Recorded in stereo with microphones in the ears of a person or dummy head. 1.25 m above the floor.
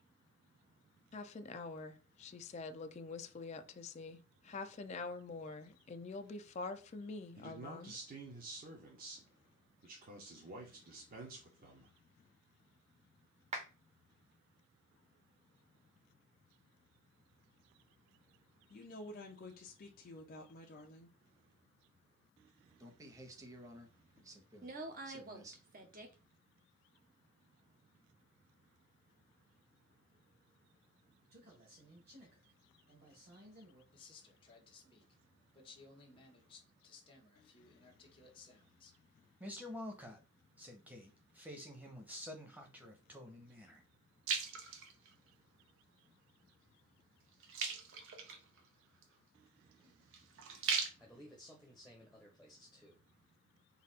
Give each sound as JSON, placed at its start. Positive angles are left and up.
{"t": 1.1, "sound": "a woman speaking", "side_deg": 40, "distance_m": 0.6}
{"t": 7.3, "sound": "a man speaking", "side_deg": -40, "distance_m": 0.9}
{"t": 13.5, "sound": "a clap", "side_deg": -30, "distance_m": 0.9}
{"t": 18.7, "sound": "a woman speaking", "side_deg": 50, "distance_m": 0.7}
{"t": 22.8, "sound": "a man speaking", "side_deg": -20, "distance_m": 1.0}
{"t": 24.6, "sound": "a woman speaking", "side_deg": -40, "distance_m": 0.8}
{"t": 31.2, "sound": "a man speaking", "side_deg": -50, "distance_m": 2.0}
{"t": 33.9, "sound": "a man speaking", "side_deg": 25, "distance_m": 1.5}
{"t": 39.4, "sound": "a man speaking", "side_deg": -5, "distance_m": 0.7}
{"t": 44.3, "sound": "a splash", "side_deg": -75, "distance_m": 0.7}
{"t": 51.0, "sound": "a man speaking", "side_deg": 0, "distance_m": 0.7}